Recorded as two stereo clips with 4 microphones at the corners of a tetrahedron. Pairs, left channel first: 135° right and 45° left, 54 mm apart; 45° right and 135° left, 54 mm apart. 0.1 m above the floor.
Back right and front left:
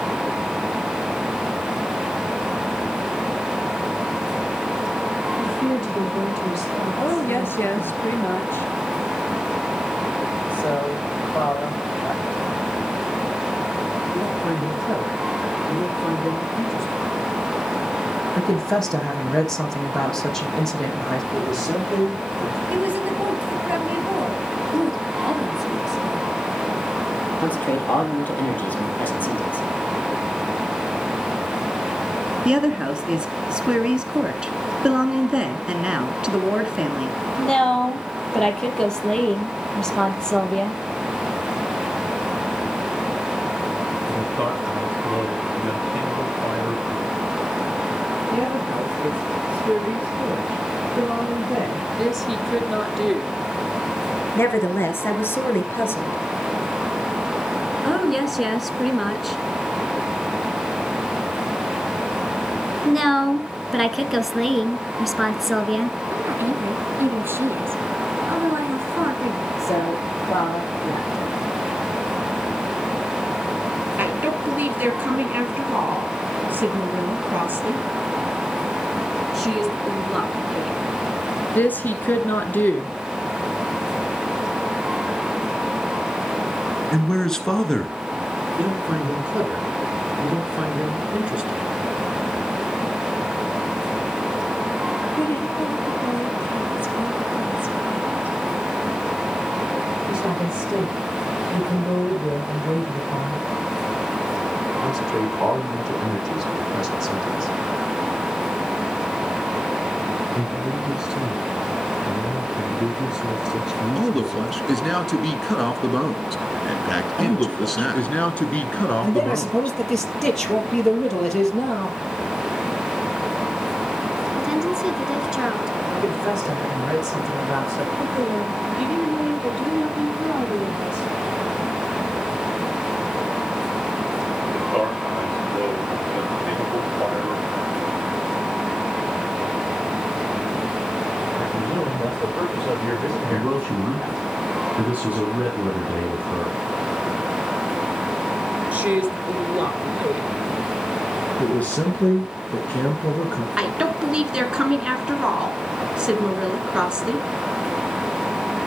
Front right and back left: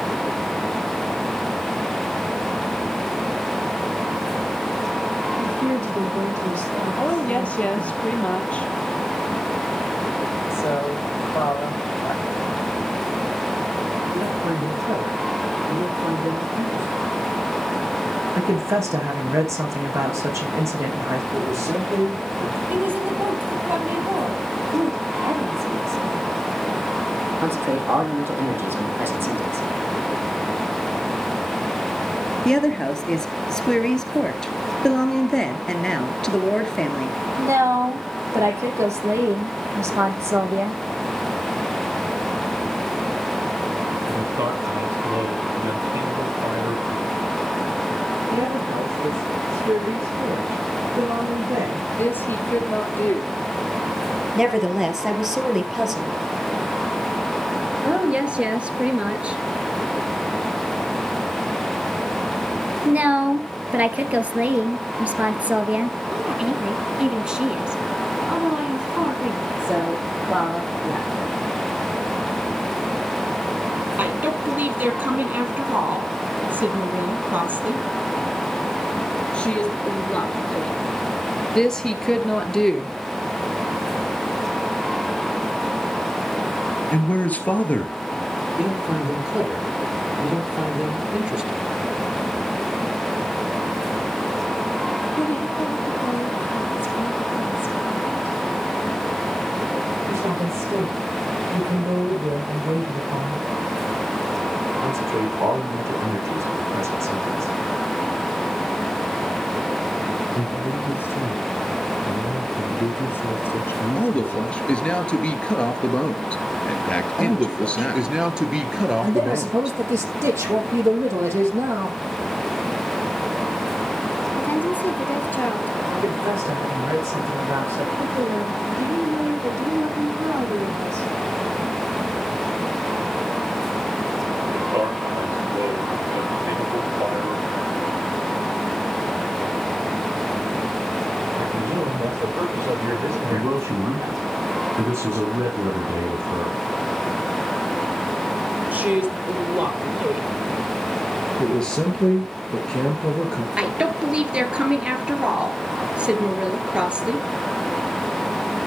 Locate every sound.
5.4 s a woman speaking: 125° left, 4 m
7.0 s a woman speaking: 105° right, 1.9 m
10.5 s a woman speaking: 80° right, 4.5 m
14.1 s a man speaking: 130° left, 8 m
18.4 s a woman speaking: 145° left, 4.5 m
21.3 s a man speaking: 130° left, 6 m
22.7 s a woman speaking: 100° left, 3 m
24.7 s a woman speaking: 130° left, 4 m
27.4 s a man speaking: 175° left, 3.5 m
32.5 s a woman speaking: 10° left, 1.1 m
37.4 s a woman speaking: 150° left, 3 m
44.1 s a man speaking: 115° left, 7.5 m
48.3 s a woman speaking: 110° left, 5.5 m
52.0 s a woman speaking: 40° right, 1.4 m
54.4 s a woman speaking: 145° right, 2 m
57.8 s a woman speaking: 130° left, 1.5 m
62.9 s a woman speaking: 130° left, 1.2 m
66.1 s a woman speaking: 70° left, 1.9 m
69.6 s a woman speaking: 145° right, 2.5 m
74.0 s a woman speaking: 95° left, 3 m
79.3 s a woman speaking: 45° right, 1.4 m
81.5 s a woman speaking: 120° right, 1.3 m
86.9 s a man speaking: 65° right, 1.2 m
88.6 s a man speaking: 95° left, 1.8 m
95.2 s a woman speaking: 95° right, 3.5 m
100.1 s a woman speaking: 120° left, 8 m
104.8 s a man speaking: 125° left, 6.5 m
110.3 s a man speaking: 25° right, 2 m
114.0 s a man speaking: 50° right, 1.1 m
117.2 s a man speaking: 170° right, 1.2 m
119.0 s a man speaking: 145° left, 3.5 m
124.4 s a woman speaking: 25° right, 1.4 m
125.9 s a woman speaking: 125° left, 7 m
128.0 s a woman speaking: 120° left, 3.5 m
134.4 s a man speaking: 135° left, 9 m
141.3 s a man speaking: 140° left, 7 m
143.3 s a man speaking: 110° left, 5 m
148.7 s a woman speaking: 100° left, 2 m
151.4 s a man speaking: 105° right, 1.9 m
153.6 s a woman speaking: 95° left, 1.8 m